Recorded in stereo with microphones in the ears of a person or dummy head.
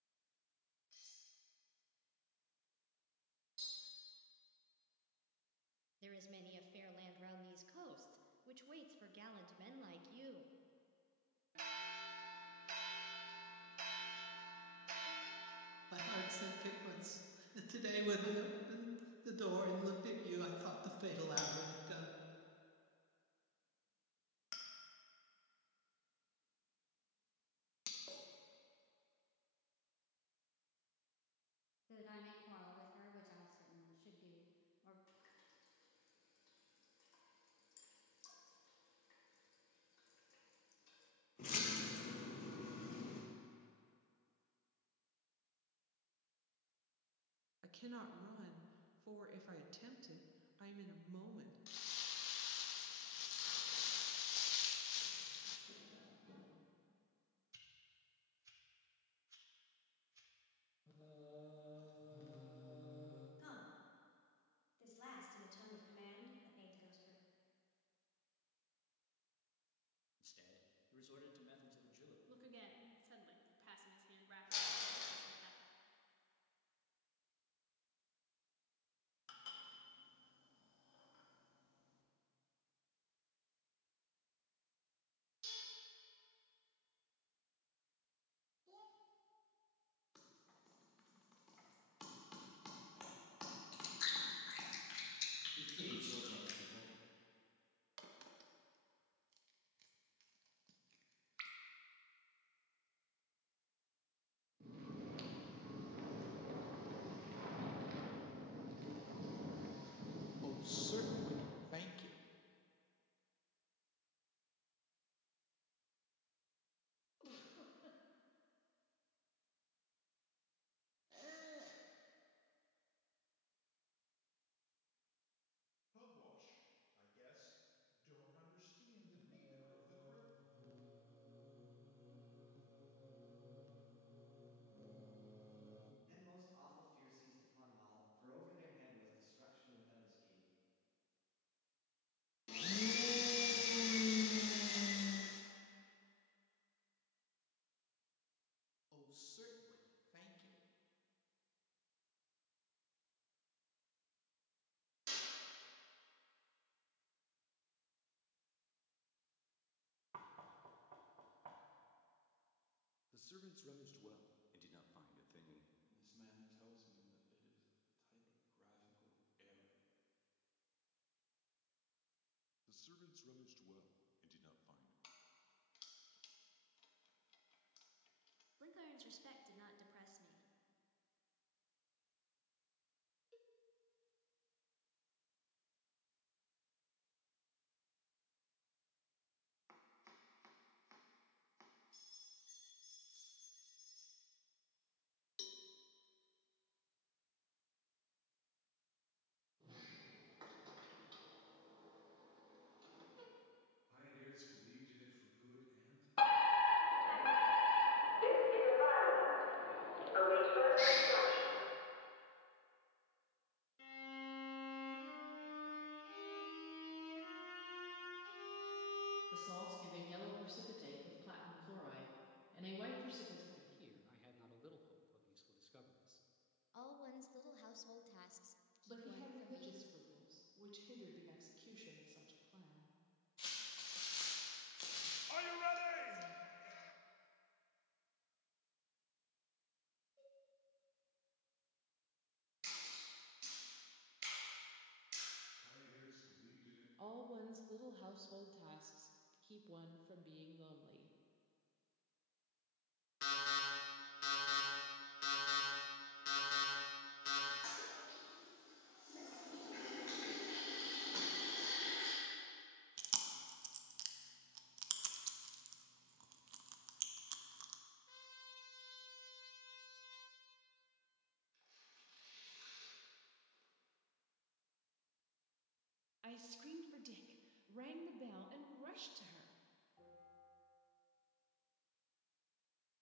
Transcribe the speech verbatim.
There is many a fair land round these coasts, which waits for gallant men like you. My heart sank at once. To-day when I opened the door and looked at you, I thought the fatal hour had come. So that I may quarrel with her, which I certainly should do, or... I cannot run, for if I attempt it, I am in a moment. Come. This last in a tone of command, the faint Gosford. Instead, he resorted to methods of agility. Look again, he said lightly, passing his hand rapidly across his hat. He's pretty short, young people. Oh, certainly. Thank you. Pugwash, I guess. Don't understand the meaning of the grill. Then most awful fear seized upon all, for over their head was destruction with ambuscade. Oh, certainly. Thank you. The servants rummaged well and did not find a thing. This man tells me that it is a typographical error. The servants rummaged well and did not find it. Blinkiron's respect did not depress me. Pioneers believed in it for good and... This is a fire alert. Await further instructions. The salts give a yellow precipitate with platinum chloride, and a white precipitate. And here I had not a little hope of useful discoveries. All one's little household tasks keep but he one had from religious being... scruples, which hindered the execution of such a plan. Are you ready? Pioneers believed in it. All one's little household tasks keep one from being lonely. I screamed for Dick, rang the bell, and rushed to her.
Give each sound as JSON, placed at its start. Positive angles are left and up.
{"t": 0.9, "sound": "cutlery clinking", "side_deg": 10, "distance_m": 3.0}
{"t": 3.6, "sound": "tapping", "side_deg": -70, "distance_m": 3.0}
{"t": 6.0, "sound": "a woman speaking", "side_deg": -45, "distance_m": 0.7}
{"t": 11.6, "sound": "a bell", "side_deg": -50, "distance_m": 0.5}
{"t": 15.9, "sound": "a man speaking", "side_deg": -70, "distance_m": 1.2}
{"t": 21.4, "sound": "a clink", "side_deg": 40, "distance_m": 0.9}
{"t": 28.1, "sound": "a clink", "side_deg": -20, "distance_m": 1.3}
{"t": 31.9, "sound": "a woman speaking", "side_deg": 50, "distance_m": 0.9}
{"t": 35.1, "sound": "a running tap", "side_deg": 65, "distance_m": 1.8}
{"t": 41.4, "sound": "a splash", "side_deg": 35, "distance_m": 1.1}
{"t": 47.6, "sound": "a woman speaking", "side_deg": -65, "distance_m": 0.7}
{"t": 51.7, "sound": "crumpling", "side_deg": 60, "distance_m": 0.8}
{"t": 55.7, "sound": "tapping", "side_deg": -50, "distance_m": 2.5}
{"t": 57.5, "sound": "a whoosh", "side_deg": -10, "distance_m": 0.8}
{"t": 60.9, "sound": "singing", "side_deg": 20, "distance_m": 1.2}
{"t": 63.4, "sound": "a woman speaking", "side_deg": 90, "distance_m": 3.0}
{"t": 70.2, "sound": "a man speaking", "side_deg": 80, "distance_m": 1.3}
{"t": 72.3, "sound": "a woman speaking", "side_deg": -55, "distance_m": 0.9}
{"t": 74.5, "sound": "crumpling", "side_deg": 70, "distance_m": 1.8}
{"t": 79.3, "sound": "dishes clattering", "side_deg": 65, "distance_m": 1.4}
{"t": 85.4, "sound": "dishes clattering", "side_deg": -85, "distance_m": 2.5}
{"t": 88.7, "sound": "a child speaking", "side_deg": -20, "distance_m": 1.0}
{"t": 90.2, "sound": "typing on a keyboard", "side_deg": -5, "distance_m": 1.5}
{"t": 93.7, "sound": "chewing", "side_deg": 65, "distance_m": 1.4}
{"t": 95.6, "sound": "a man speaking", "side_deg": -60, "distance_m": 3.0}
{"t": 98.0, "sound": "a crack", "side_deg": -50, "distance_m": 0.7}
{"t": 104.6, "sound": "snoring", "side_deg": -45, "distance_m": 1.1}
{"t": 110.4, "sound": "a woman speaking", "side_deg": 15, "distance_m": 0.5}
{"t": 117.2, "sound": "a giggle", "side_deg": 35, "distance_m": 1.3}
{"t": 121.1, "sound": "a squeak", "side_deg": -20, "distance_m": 1.1}
{"t": 125.9, "sound": "a man speaking", "side_deg": 50, "distance_m": 1.7}
{"t": 129.2, "sound": "singing", "side_deg": -10, "distance_m": 0.7}
{"t": 136.0, "sound": "a man speaking", "side_deg": -50, "distance_m": 3.5}
{"t": 142.5, "sound": "a blender", "side_deg": 35, "distance_m": 0.7}
{"t": 148.9, "sound": "a woman speaking", "side_deg": 65, "distance_m": 1.2}
{"t": 155.1, "sound": "a clap", "side_deg": -80, "distance_m": 3.0}
{"t": 160.1, "sound": "knocking", "side_deg": -45, "distance_m": 0.7}
{"t": 163.1, "sound": "a man speaking", "side_deg": 15, "distance_m": 0.7}
{"t": 165.9, "sound": "a man speaking", "side_deg": 0, "distance_m": 1.7}
{"t": 172.7, "sound": "a man speaking", "side_deg": 75, "distance_m": 0.7}
{"t": 175.0, "sound": "keys jangling", "side_deg": 35, "distance_m": 1.0}
{"t": 178.6, "sound": "a woman speaking", "side_deg": -60, "distance_m": 0.8}
{"t": 183.3, "sound": "a cowbell", "side_deg": 0, "distance_m": 0.8}
{"t": 189.7, "sound": "chopping", "side_deg": -20, "distance_m": 0.7}
{"t": 191.9, "sound": "keys jangling", "side_deg": 5, "distance_m": 2.5}
{"t": 195.4, "sound": "a cowbell", "side_deg": 65, "distance_m": 0.7}
{"t": 199.6, "sound": "a sliding door", "side_deg": -25, "distance_m": 0.7}
{"t": 203.9, "sound": "a man speaking", "side_deg": -60, "distance_m": 3.5}
{"t": 206.2, "sound": "a fire alarm", "side_deg": 30, "distance_m": 1.1}
{"t": 210.8, "sound": "a bird", "side_deg": 20, "distance_m": 2.5}
{"t": 213.8, "sound": "a violin", "side_deg": 40, "distance_m": 2.5}
{"t": 219.3, "sound": "a woman speaking", "side_deg": 0, "distance_m": 1.6}
{"t": 223.6, "sound": "a man speaking", "side_deg": 0, "distance_m": 0.7}
{"t": 226.7, "sound": "a woman speaking", "side_deg": 70, "distance_m": 0.7}
{"t": 228.9, "sound": "a woman speaking", "side_deg": -20, "distance_m": 1.0}
{"t": 233.4, "sound": "crumpling", "side_deg": 20, "distance_m": 1.2}
{"t": 235.3, "sound": "a shout", "side_deg": 50, "distance_m": 0.7}
{"t": 240.2, "sound": "a cowbell", "side_deg": -25, "distance_m": 3.5}
{"t": 242.6, "sound": "a splash", "side_deg": -65, "distance_m": 3.5}
{"t": 245.6, "sound": "a man speaking", "side_deg": 20, "distance_m": 3.0}
{"t": 247.0, "sound": "a woman speaking", "side_deg": -25, "distance_m": 0.5}
{"t": 253.2, "sound": "an alarm", "side_deg": 55, "distance_m": 2.5}
{"t": 257.6, "sound": "a toilet flushing", "side_deg": 15, "distance_m": 2.5}
{"t": 261.1, "sound": "a dropped coin", "side_deg": -15, "distance_m": 1.5}
{"t": 263.0, "sound": "chewing", "side_deg": -65, "distance_m": 0.6}
{"t": 268.1, "sound": "a trumpet", "side_deg": 15, "distance_m": 0.7}
{"t": 271.5, "sound": "tearing paper", "side_deg": -80, "distance_m": 2.5}
{"t": 276.2, "sound": "a woman speaking", "side_deg": -40, "distance_m": 0.7}
{"t": 280.0, "sound": "a bell", "side_deg": -15, "distance_m": 3.5}